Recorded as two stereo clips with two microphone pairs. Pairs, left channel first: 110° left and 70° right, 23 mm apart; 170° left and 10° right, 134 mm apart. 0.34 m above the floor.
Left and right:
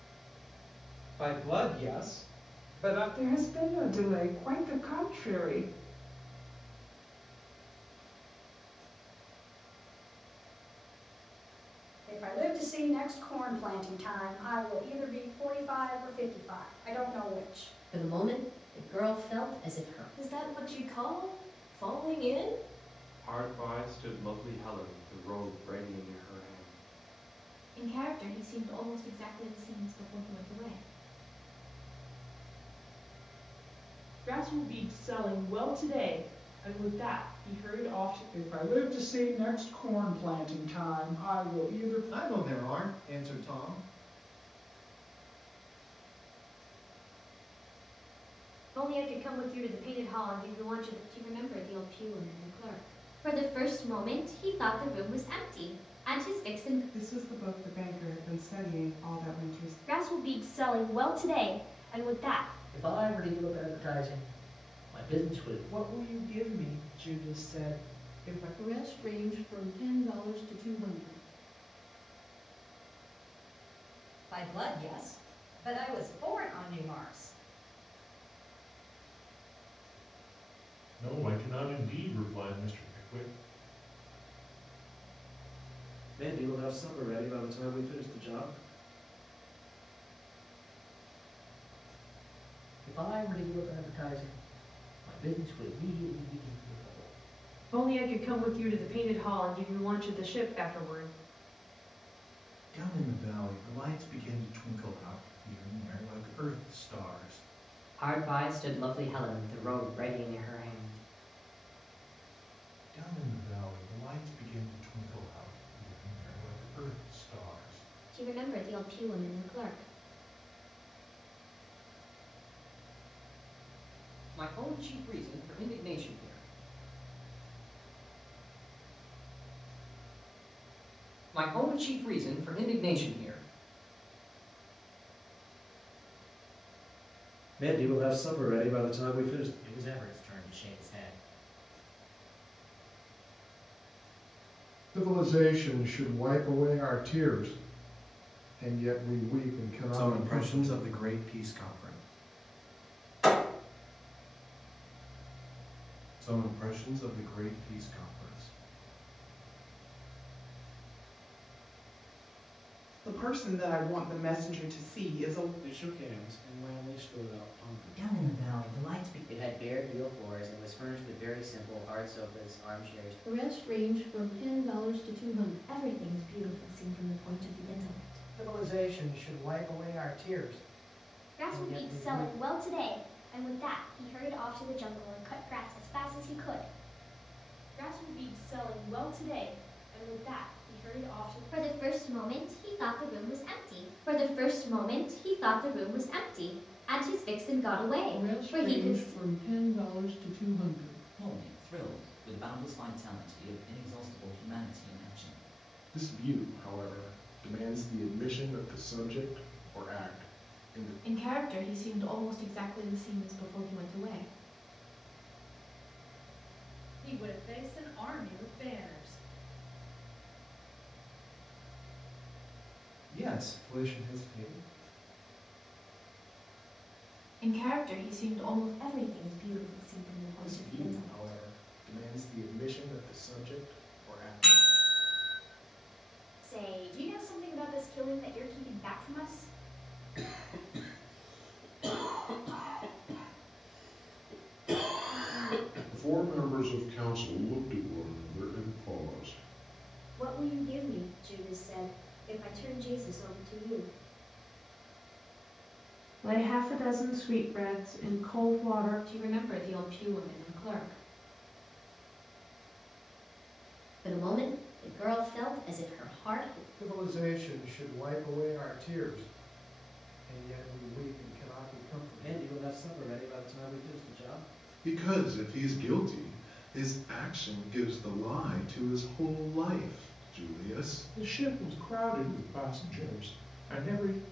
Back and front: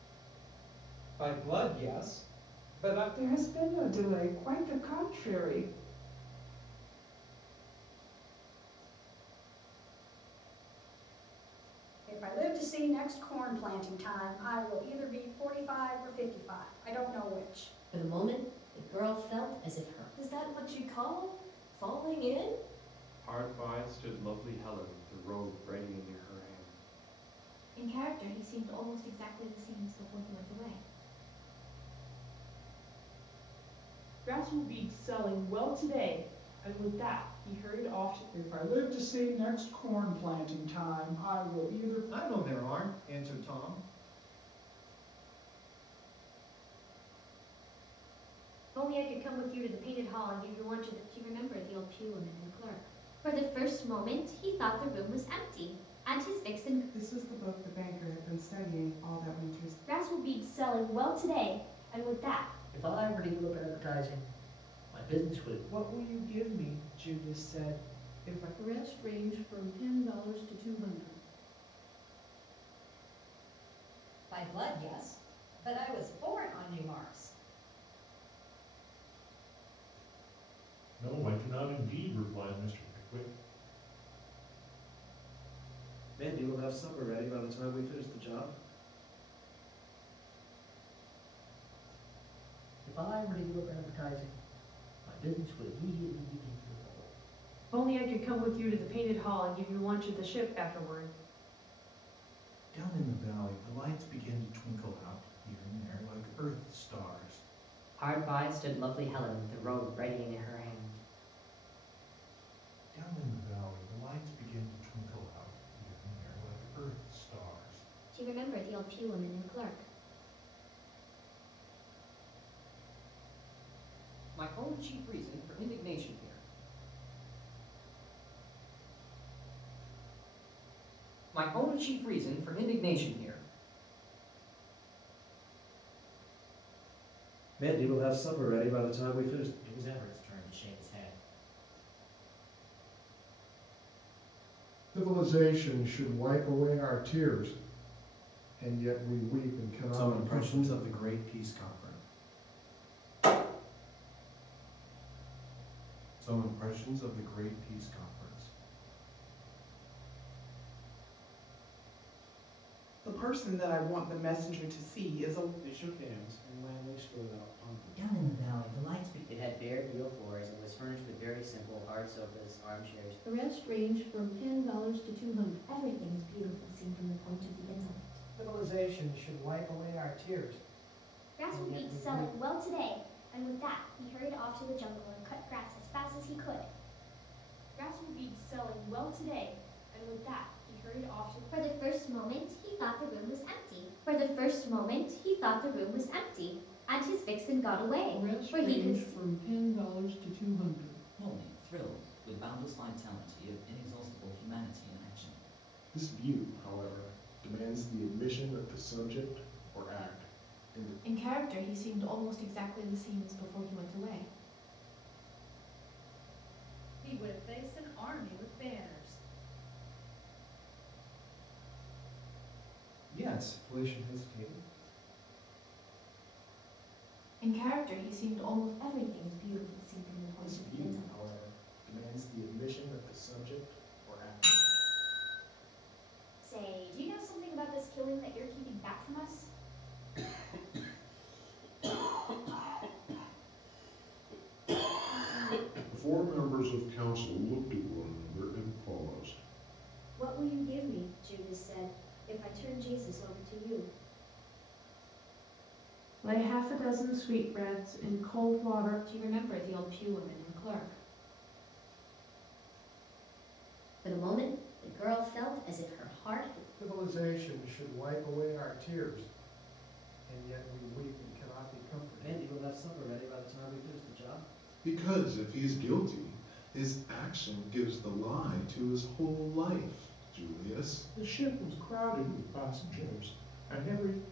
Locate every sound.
1.2 s a woman speaking: 40° left, 1.8 m; by 3.0 s 15° right, 1.7 m
3.1 s a woman speaking: 35° right, 1.7 m
12.1 s a woman speaking: 110° right, 1.0 m
17.9 s a woman speaking: 10° left, 1.4 m
20.2 s a woman speaking: 130° left, 0.9 m
23.2 s a man speaking: 80° left, 1.0 m
27.8 s a woman speaking: 10° right, 1.2 m
34.3 s a woman speaking: 35° right, 0.8 m
38.3 s a woman speaking: 10° left, 1.1 m
42.1 s a man speaking: 100° left, 0.9 m
48.8 s a woman speaking: 70° right, 0.9 m
51.1 s a woman speaking: 55° left, 1.5 m
53.2 s a woman speaking: 90° left, 1.2 m
56.9 s a woman speaking: 155° left, 1.6 m
59.9 s a woman speaking: 40° left, 1.3 m
62.7 s a man speaking: 105° right, 1.2 m
65.7 s a woman speaking: 80° right, 1.0 m
68.6 s a woman speaking: 110° left, 0.9 m
74.3 s a woman speaking: 30° left, 2.0 m
81.0 s a man speaking: 35° left, 1.8 m
86.2 s a man speaking: 110° right, 1.3 m
92.9 s a man speaking: 60° left, 1.8 m
97.7 s a woman speaking: 80° left, 1.1 m
102.7 s a man speaking: 110° left, 1.8 m
108.0 s a man speaking: 45° left, 0.9 m
112.9 s a man speaking: 30° left, 1.9 m
118.1 s a woman speaking: 10° right, 0.9 m
124.3 s a man speaking: 40° right, 0.9 m
131.3 s a man speaking: 145° right, 0.9 m
137.6 s a man speaking: 145° right, 1.4 m
139.6 s a man speaking: 25° left, 1.9 m
144.9 s a man speaking: 5° left, 1.8 m
149.9 s a man speaking: 165° left, 1.0 m
153.2 s a thud: 15° left, 1.3 m
156.2 s a man speaking: 50° left, 1.6 m
163.1 s a woman speaking: 90° left, 1.0 m
165.6 s a man speaking: 10° left, 1.2 m
168.0 s a man speaking: 25° right, 1.8 m
169.3 s a man speaking: 145° right, 1.1 m
173.2 s a woman speaking: 50° right, 0.8 m
175.7 s a woman speaking: 120° left, 1.3 m
178.4 s a man speaking: 30° left, 1.7 m
181.4 s a woman speaking: 115° left, 1.1 m
187.8 s a woman speaking: 65° left, 1.2 m
191.5 s a woman speaking: 165° left, 1.5 m
194.1 s a woman speaking: 125° left, 1.2 m
198.1 s a woman speaking: 145° left, 1.2 m
201.2 s a man speaking: 25° right, 1.7 m
205.9 s a man speaking: 135° left, 1.2 m
211.0 s a woman speaking: 85° left, 1.3 m
217.0 s a woman speaking: 120° left, 1.0 m
223.1 s a man speaking: 40° left, 1.5 m
227.4 s a woman speaking: 115° left, 1.1 m
228.8 s a woman speaking: 40° right, 1.2 m
230.4 s a man speaking: 140° left, 0.9 m
234.4 s a bell: 155° left, 1.6 m
236.4 s a woman speaking: 110° left, 1.4 m
240.2 s a cough: 10° right, 1.5 m
245.9 s a man speaking: 35° left, 1.4 m
250.2 s a woman speaking: 25° left, 1.8 m
256.2 s a woman speaking: 60° left, 1.7 m
259.1 s a woman speaking: 40° left, 1.9 m
264.0 s a woman speaking: 125° left, 1.0 m
266.8 s a man speaking: 150° left, 1.4 m
272.2 s a man speaking: 55° left, 1.8 m
274.8 s a man speaking: 20° right, 1.0 m
281.1 s a woman speaking: 165° left, 0.9 m